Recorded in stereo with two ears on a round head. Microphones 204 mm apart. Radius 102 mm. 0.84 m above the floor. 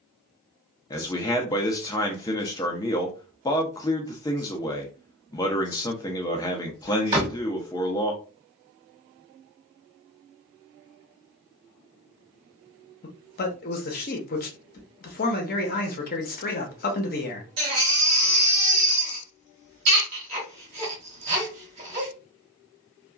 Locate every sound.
0.9 s a man speaking: 15° left (ahead or behind), 0.7 m
7.1 s a door slam: 25° right (ahead or behind), 1.4 m
13.0 s a man speaking: 40° left (ahead or behind), 0.8 m
17.6 s a baby crying: 30° right (ahead or behind), 1.3 m